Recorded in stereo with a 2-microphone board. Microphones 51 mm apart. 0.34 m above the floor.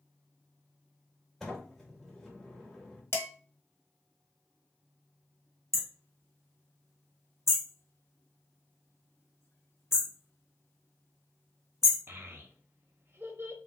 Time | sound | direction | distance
1.4 | a sliding door | 10° left (ahead or behind) | 1.1 m
3.1 | dishes clattering | 50° left (ahead or behind) | 1.3 m
5.7 | hammering | 55° left (ahead or behind) | 0.8 m
12.1 | a child speaking | 50° right (ahead or behind) | 0.7 m